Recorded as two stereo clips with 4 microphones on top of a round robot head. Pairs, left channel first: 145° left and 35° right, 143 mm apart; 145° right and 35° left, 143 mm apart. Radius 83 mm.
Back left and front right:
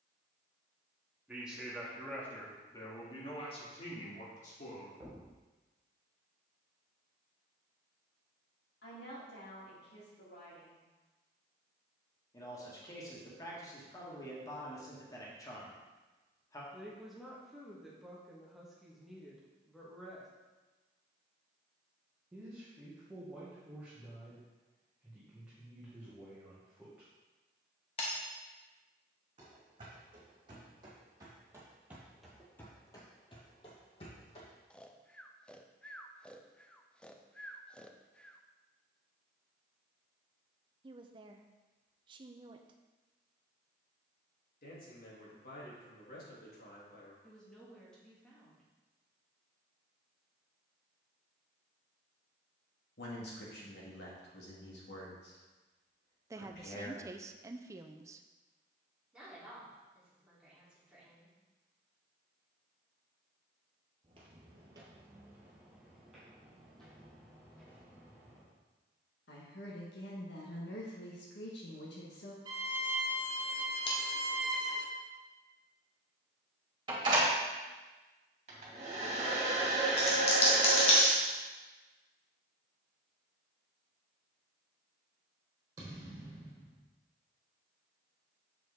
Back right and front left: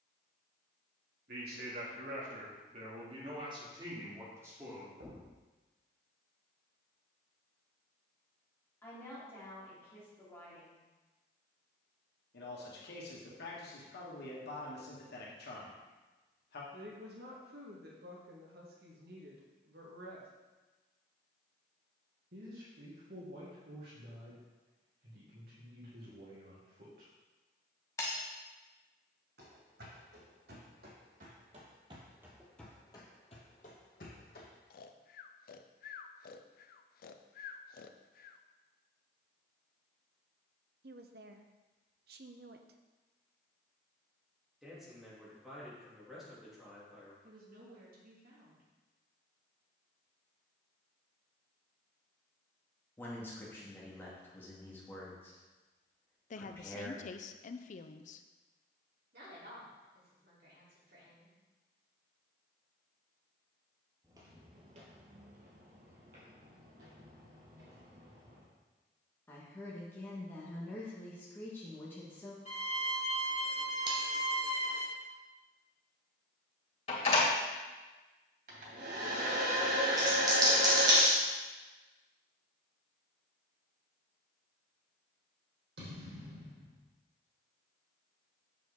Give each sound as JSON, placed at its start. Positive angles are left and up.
{"t": 1.3, "sound": "a man speaking", "azimuth_deg": 50, "distance_m": 2.5}
{"t": 5.0, "sound": "a thud", "azimuth_deg": 45, "distance_m": 2.5}
{"t": 8.8, "sound": "a woman speaking", "azimuth_deg": 140, "distance_m": 4.0}
{"t": 12.3, "sound": "a man speaking", "azimuth_deg": -145, "distance_m": 2.0}
{"t": 16.7, "sound": "a woman speaking", "azimuth_deg": 55, "distance_m": 1.5}
{"t": 22.3, "sound": "a man speaking", "azimuth_deg": 50, "distance_m": 2.0}
{"t": 28.0, "sound": "breaking glass", "azimuth_deg": 155, "distance_m": 1.0}
{"t": 29.4, "sound": "running footsteps", "azimuth_deg": 20, "distance_m": 4.0}
{"t": 34.7, "sound": "snoring", "azimuth_deg": -130, "distance_m": 0.5}
{"t": 40.8, "sound": "a woman speaking", "azimuth_deg": 20, "distance_m": 0.6}
{"t": 44.6, "sound": "a man speaking", "azimuth_deg": 120, "distance_m": 3.0}
{"t": 47.2, "sound": "a woman speaking", "azimuth_deg": 60, "distance_m": 2.0}
{"t": 53.0, "sound": "a man speaking", "azimuth_deg": 135, "distance_m": 2.5}
{"t": 56.3, "sound": "a woman speaking", "azimuth_deg": -105, "distance_m": 0.5}
{"t": 59.1, "sound": "a woman speaking", "azimuth_deg": 50, "distance_m": 3.5}
{"t": 64.0, "sound": "footsteps", "azimuth_deg": -20, "distance_m": 1.7}
{"t": 69.3, "sound": "a woman speaking", "azimuth_deg": 140, "distance_m": 1.5}
{"t": 72.5, "sound": "a violin", "azimuth_deg": -100, "distance_m": 1.8}
{"t": 73.9, "sound": "cutlery clinking", "azimuth_deg": 90, "distance_m": 1.1}
{"t": 76.9, "sound": "a door slam", "azimuth_deg": -95, "distance_m": 2.0}
{"t": 78.5, "sound": "a hair dryer", "azimuth_deg": 10, "distance_m": 2.5}
{"t": 80.0, "sound": "a dropped coin", "azimuth_deg": 95, "distance_m": 1.4}
{"t": 85.8, "sound": "a thud", "azimuth_deg": 35, "distance_m": 4.5}